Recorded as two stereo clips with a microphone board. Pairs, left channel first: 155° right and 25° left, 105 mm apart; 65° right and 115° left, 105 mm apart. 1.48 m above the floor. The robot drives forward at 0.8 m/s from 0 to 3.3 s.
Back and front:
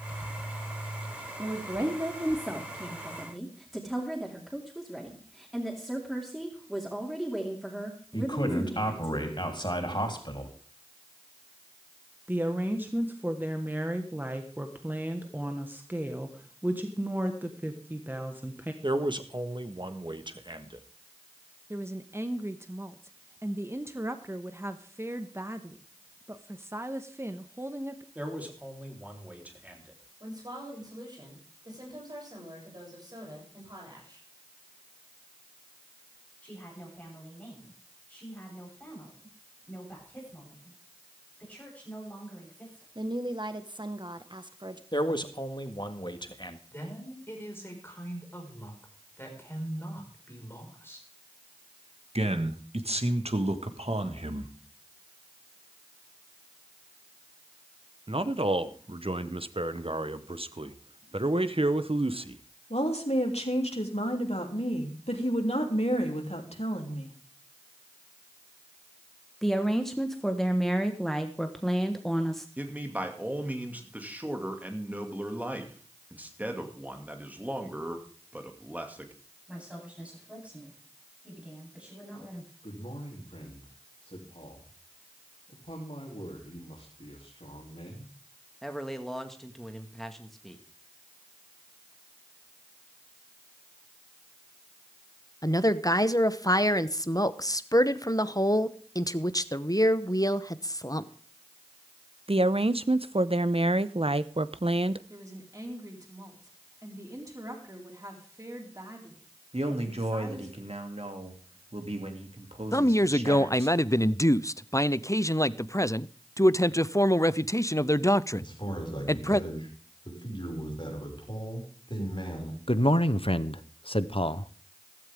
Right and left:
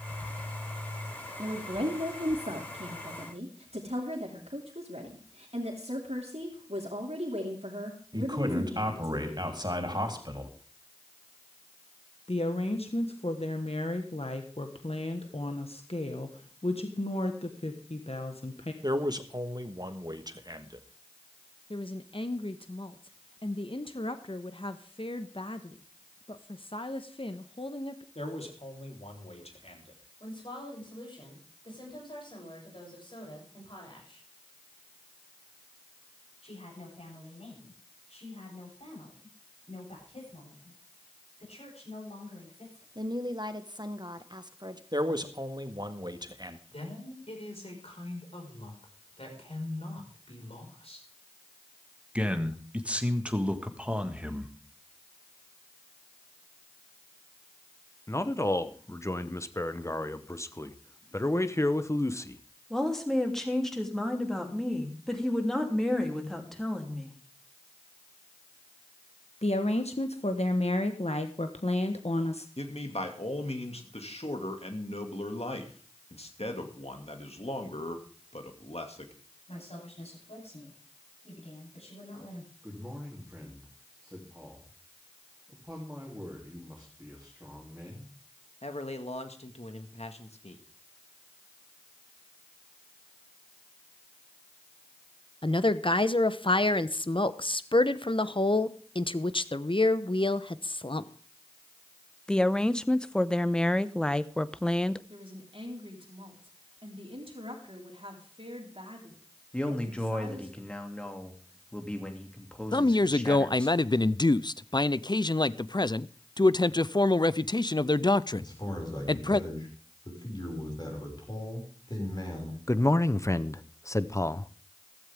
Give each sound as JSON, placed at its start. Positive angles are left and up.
{"t": 1.4, "sound": "a woman speaking", "azimuth_deg": 75, "distance_m": 2.5}
{"t": 8.1, "sound": "a man speaking", "azimuth_deg": 160, "distance_m": 3.5}
{"t": 12.3, "sound": "a woman speaking", "azimuth_deg": -50, "distance_m": 1.5}
{"t": 18.8, "sound": "a man speaking", "azimuth_deg": 65, "distance_m": 1.3}
{"t": 21.7, "sound": "a woman speaking", "azimuth_deg": -40, "distance_m": 1.0}
{"t": 28.1, "sound": "a man speaking", "azimuth_deg": -55, "distance_m": 3.5}
{"t": 30.2, "sound": "a woman speaking", "azimuth_deg": -25, "distance_m": 8.0}
{"t": 36.4, "sound": "a woman speaking", "azimuth_deg": -80, "distance_m": 9.5}
{"t": 43.0, "sound": "a woman speaking", "azimuth_deg": 65, "distance_m": 1.5}
{"t": 44.9, "sound": "a man speaking", "azimuth_deg": 160, "distance_m": 1.7}
{"t": 46.7, "sound": "a woman speaking", "azimuth_deg": -90, "distance_m": 5.0}
{"t": 52.1, "sound": "a man speaking", "azimuth_deg": 35, "distance_m": 1.6}
{"t": 58.1, "sound": "a man speaking", "azimuth_deg": -5, "distance_m": 0.9}
{"t": 62.7, "sound": "a woman speaking", "azimuth_deg": -155, "distance_m": 3.0}
{"t": 69.4, "sound": "a woman speaking", "azimuth_deg": -70, "distance_m": 1.3}
{"t": 72.6, "sound": "a man speaking", "azimuth_deg": -50, "distance_m": 2.5}
{"t": 79.5, "sound": "a woman speaking", "azimuth_deg": -55, "distance_m": 9.5}
{"t": 82.6, "sound": "a man speaking", "azimuth_deg": -170, "distance_m": 3.0}
{"t": 88.6, "sound": "a man speaking", "azimuth_deg": -70, "distance_m": 1.8}
{"t": 95.4, "sound": "a woman speaking", "azimuth_deg": -105, "distance_m": 0.9}
{"t": 102.3, "sound": "a woman speaking", "azimuth_deg": 15, "distance_m": 0.7}
{"t": 105.1, "sound": "a woman speaking", "azimuth_deg": 80, "distance_m": 4.0}
{"t": 109.5, "sound": "a man speaking", "azimuth_deg": 10, "distance_m": 2.5}
{"t": 112.7, "sound": "a man speaking", "azimuth_deg": -105, "distance_m": 0.5}
{"t": 118.4, "sound": "a man speaking", "azimuth_deg": -115, "distance_m": 6.0}
{"t": 122.7, "sound": "a man speaking", "azimuth_deg": -130, "distance_m": 0.7}